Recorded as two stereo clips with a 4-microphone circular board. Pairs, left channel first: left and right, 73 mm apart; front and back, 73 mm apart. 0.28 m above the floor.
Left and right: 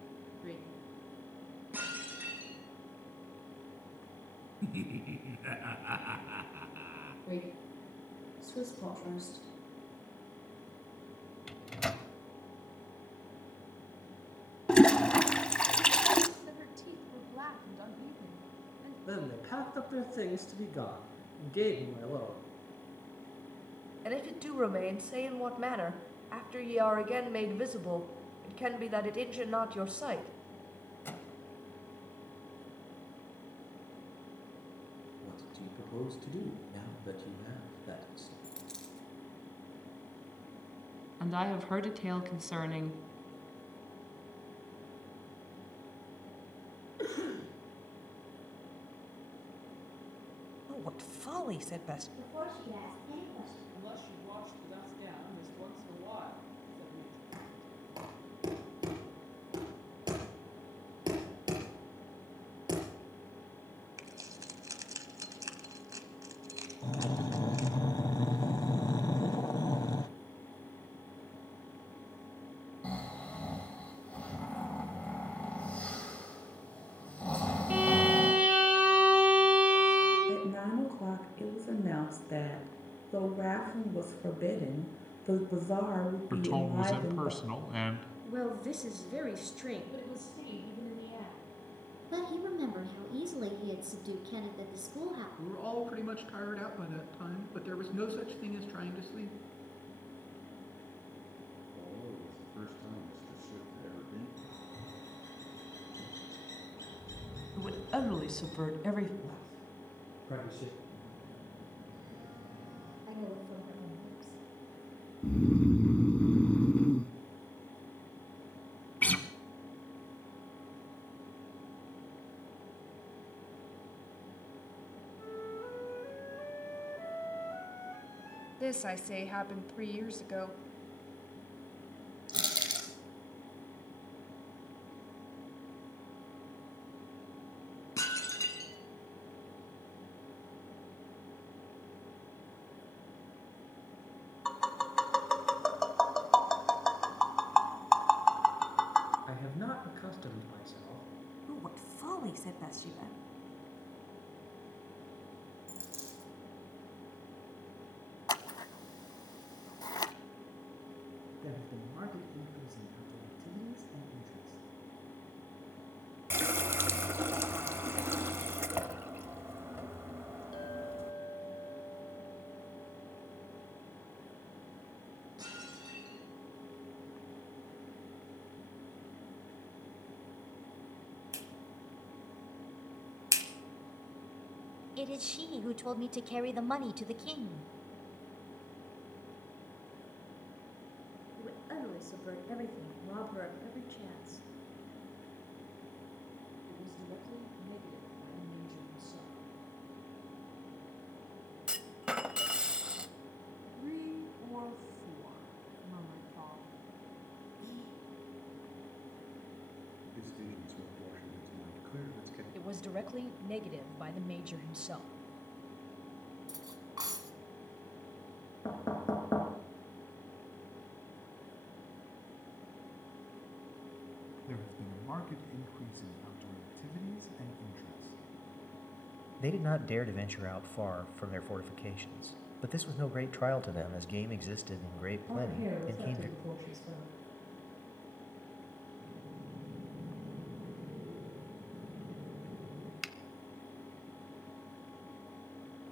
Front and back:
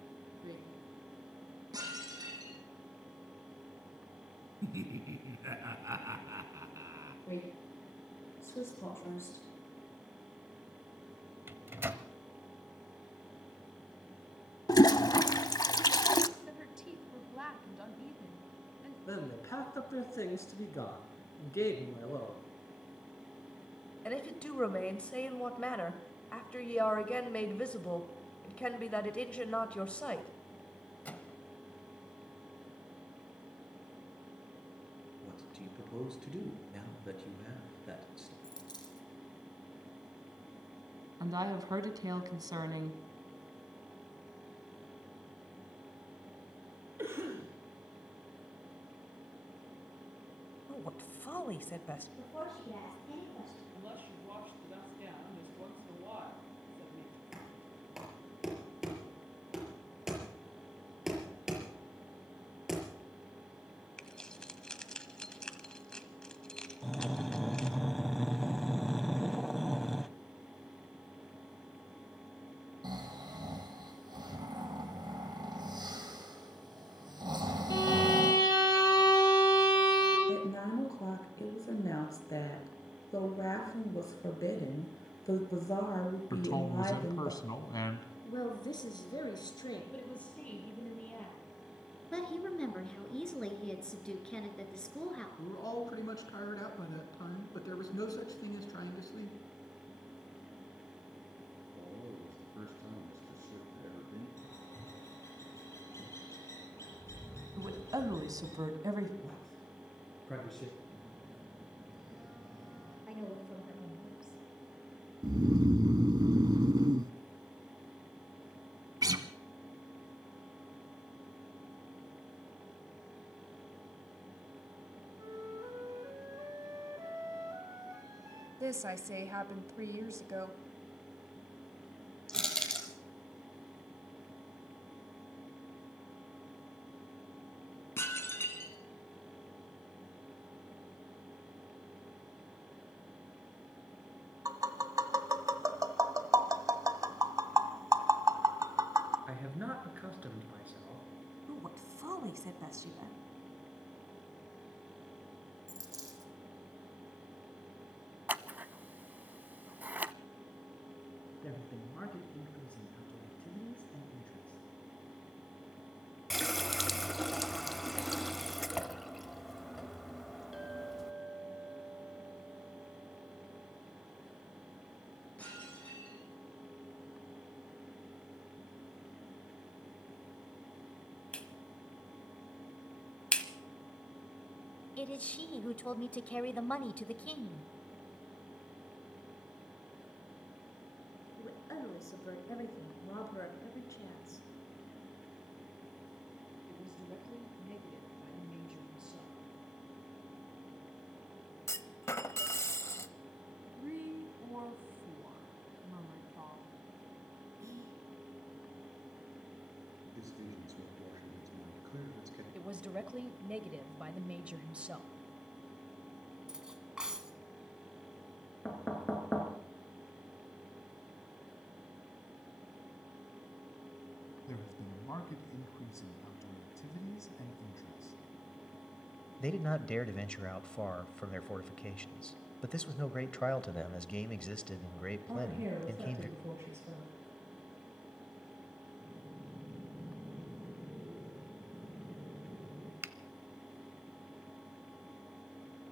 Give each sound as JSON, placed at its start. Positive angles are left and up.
{"t": 0.4, "sound": "a woman speaking", "azimuth_deg": 160, "distance_m": 3.0}
{"t": 1.7, "sound": "dishes clattering", "azimuth_deg": -155, "distance_m": 8.5}
{"t": 4.6, "sound": "laughter", "azimuth_deg": -145, "distance_m": 3.0}
{"t": 7.3, "sound": "a woman speaking", "azimuth_deg": 50, "distance_m": 9.0}
{"t": 11.5, "sound": "a microwave", "azimuth_deg": 170, "distance_m": 1.1}
{"t": 14.7, "sound": "a toilet flushing", "azimuth_deg": 15, "distance_m": 0.6}
{"t": 16.5, "sound": "a woman speaking", "azimuth_deg": -105, "distance_m": 2.0}
{"t": 19.1, "sound": "a man speaking", "azimuth_deg": 45, "distance_m": 3.5}
{"t": 24.1, "sound": "a woman speaking", "azimuth_deg": -45, "distance_m": 1.4}
{"t": 31.1, "sound": "a microwave", "azimuth_deg": 50, "distance_m": 1.1}
{"t": 35.2, "sound": "a man speaking", "azimuth_deg": 100, "distance_m": 4.5}
{"t": 38.4, "sound": "a dropped coin", "azimuth_deg": 10, "distance_m": 2.5}
{"t": 41.2, "sound": "a woman speaking", "azimuth_deg": -175, "distance_m": 1.9}
{"t": 47.0, "sound": "a cough", "azimuth_deg": 125, "distance_m": 8.0}
{"t": 50.7, "sound": "a woman speaking", "azimuth_deg": -15, "distance_m": 1.0}
{"t": 52.2, "sound": "a woman speaking", "azimuth_deg": -80, "distance_m": 8.5}
{"t": 53.7, "sound": "a woman speaking", "azimuth_deg": -120, "distance_m": 5.5}
{"t": 57.3, "sound": "knocking", "azimuth_deg": -95, "distance_m": 5.5}
{"t": 64.0, "sound": "keys jangling", "azimuth_deg": -80, "distance_m": 1.3}
{"t": 66.8, "sound": "breathing", "azimuth_deg": 90, "distance_m": 0.6}
{"t": 72.8, "sound": "snoring", "azimuth_deg": 160, "distance_m": 3.0}
{"t": 77.7, "sound": "a violin", "azimuth_deg": -20, "distance_m": 6.0}
{"t": 80.3, "sound": "a woman speaking", "azimuth_deg": 35, "distance_m": 5.5}
{"t": 86.3, "sound": "a man speaking", "azimuth_deg": 5, "distance_m": 2.0}
{"t": 88.2, "sound": "a woman speaking", "azimuth_deg": -5, "distance_m": 4.0}
{"t": 89.9, "sound": "a woman speaking", "azimuth_deg": 70, "distance_m": 7.0}
{"t": 92.1, "sound": "a woman speaking", "azimuth_deg": -80, "distance_m": 3.5}
{"t": 95.4, "sound": "a man speaking", "azimuth_deg": 20, "distance_m": 4.0}
{"t": 101.7, "sound": "a man speaking", "azimuth_deg": -135, "distance_m": 3.5}
{"t": 104.4, "sound": "a bird", "azimuth_deg": 45, "distance_m": 7.5}
{"t": 107.6, "sound": "a woman speaking", "azimuth_deg": 165, "distance_m": 2.0}
{"t": 109.2, "sound": "a man speaking", "azimuth_deg": 85, "distance_m": 4.5}
{"t": 110.8, "sound": "a phone buzzing", "azimuth_deg": -95, "distance_m": 9.5}
{"t": 113.1, "sound": "a woman speaking", "azimuth_deg": -105, "distance_m": 5.5}
{"t": 115.2, "sound": "snoring", "azimuth_deg": 160, "distance_m": 0.6}
{"t": 119.0, "sound": "a guitar", "azimuth_deg": 155, "distance_m": 1.1}
{"t": 125.2, "sound": "a flute", "azimuth_deg": 140, "distance_m": 3.0}
{"t": 128.6, "sound": "a woman speaking", "azimuth_deg": 160, "distance_m": 1.2}
{"t": 132.3, "sound": "crushing", "azimuth_deg": -85, "distance_m": 3.5}
{"t": 138.0, "sound": "dishes clattering", "azimuth_deg": 50, "distance_m": 1.8}
{"t": 144.4, "sound": "tapping", "azimuth_deg": 175, "distance_m": 1.5}
{"t": 149.3, "sound": "a man speaking", "azimuth_deg": 110, "distance_m": 4.5}
{"t": 151.5, "sound": "a woman speaking", "azimuth_deg": 140, "distance_m": 2.0}
{"t": 155.7, "sound": "a dropped coin", "azimuth_deg": -145, "distance_m": 3.0}
{"t": 158.3, "sound": "scissors", "azimuth_deg": 115, "distance_m": 0.5}
{"t": 161.4, "sound": "a man speaking", "azimuth_deg": -75, "distance_m": 3.0}
{"t": 166.3, "sound": "a running tap", "azimuth_deg": -95, "distance_m": 0.7}
{"t": 170.5, "sound": "a clink", "azimuth_deg": 95, "distance_m": 3.0}
{"t": 175.4, "sound": "dishes clattering", "azimuth_deg": -75, "distance_m": 9.0}
{"t": 181.3, "sound": "a clap", "azimuth_deg": -75, "distance_m": 1.3}
{"t": 185.0, "sound": "a man speaking", "azimuth_deg": -35, "distance_m": 0.9}
{"t": 191.4, "sound": "a woman speaking", "azimuth_deg": 40, "distance_m": 3.5}
{"t": 196.7, "sound": "a woman speaking", "azimuth_deg": -105, "distance_m": 6.5}
{"t": 201.7, "sound": "a clunk", "azimuth_deg": -20, "distance_m": 0.6}
{"t": 203.8, "sound": "a woman speaking", "azimuth_deg": -120, "distance_m": 2.0}
{"t": 207.6, "sound": "whispering", "azimuth_deg": 135, "distance_m": 5.0}
{"t": 210.2, "sound": "a man speaking", "azimuth_deg": -150, "distance_m": 5.0}
{"t": 212.5, "sound": "a woman speaking", "azimuth_deg": -140, "distance_m": 1.1}
{"t": 216.5, "sound": "cutlery clinking", "azimuth_deg": -105, "distance_m": 1.3}
{"t": 218.7, "sound": "knocking", "azimuth_deg": 65, "distance_m": 3.5}
{"t": 224.5, "sound": "a man speaking", "azimuth_deg": 30, "distance_m": 1.8}
{"t": 229.4, "sound": "a man speaking", "azimuth_deg": 60, "distance_m": 1.0}
{"t": 235.3, "sound": "a woman speaking", "azimuth_deg": -130, "distance_m": 7.0}
{"t": 238.9, "sound": "breathing", "azimuth_deg": -105, "distance_m": 8.5}
{"t": 243.0, "sound": "a finger snap", "azimuth_deg": -175, "distance_m": 0.8}